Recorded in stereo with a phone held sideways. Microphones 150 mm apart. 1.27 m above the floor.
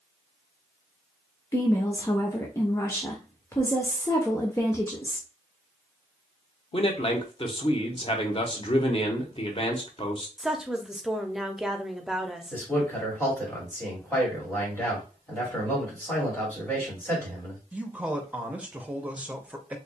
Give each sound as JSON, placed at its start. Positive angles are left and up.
{"t": 1.5, "sound": "a woman speaking", "side_deg": 20, "distance_m": 0.8}
{"t": 6.7, "sound": "a man speaking", "side_deg": 40, "distance_m": 1.0}
{"t": 10.4, "sound": "a woman speaking", "side_deg": -5, "distance_m": 0.6}
{"t": 12.5, "sound": "a man speaking", "side_deg": 15, "distance_m": 2.5}
{"t": 17.7, "sound": "a man speaking", "side_deg": -10, "distance_m": 0.6}